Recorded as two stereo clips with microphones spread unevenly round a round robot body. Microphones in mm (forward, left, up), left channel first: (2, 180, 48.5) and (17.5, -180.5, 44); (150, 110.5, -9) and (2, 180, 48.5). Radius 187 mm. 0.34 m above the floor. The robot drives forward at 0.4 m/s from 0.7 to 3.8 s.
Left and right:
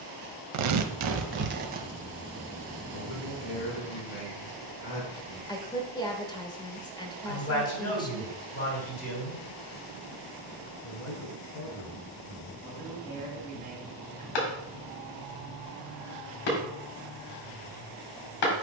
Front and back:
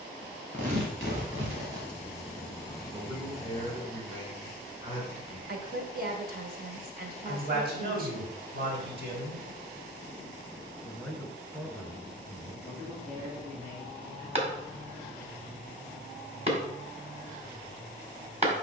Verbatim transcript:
I clicked the advertisements and I'm fastened glad to know you. into Mind if you do? I'd like a partner. A little hair that we made.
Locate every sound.
0.5 s tearing paper: 135° right, 0.5 m; by 1.9 s 155° right, 0.9 m
2.9 s a man speaking: 85° left, 4 m; by 5.4 s 90° left, 4 m
5.5 s a woman speaking: 165° left, 1.1 m
7.2 s a man speaking: 135° left, 2.5 m
10.8 s a man speaking: 65° left, 2 m
12.6 s a man speaking: 155° right, 2.5 m
14.3 s a clap: 95° left, 2.5 m